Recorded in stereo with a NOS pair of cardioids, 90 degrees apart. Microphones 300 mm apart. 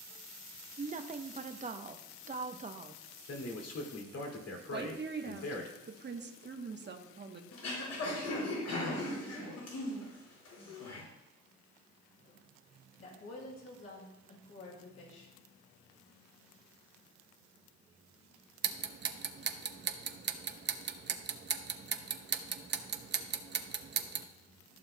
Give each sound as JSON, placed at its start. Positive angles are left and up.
{"t": 0.8, "sound": "a woman speaking", "azimuth_deg": -25, "distance_m": 0.8}
{"t": 3.3, "sound": "a man speaking", "azimuth_deg": 55, "distance_m": 3.0}
{"t": 4.7, "sound": "a woman speaking", "azimuth_deg": -35, "distance_m": 1.1}
{"t": 7.5, "sound": "throat clearing", "azimuth_deg": 60, "distance_m": 5.0}
{"t": 13.0, "sound": "a woman speaking", "azimuth_deg": 55, "distance_m": 5.0}
{"t": 18.6, "sound": "ticking", "azimuth_deg": -35, "distance_m": 0.8}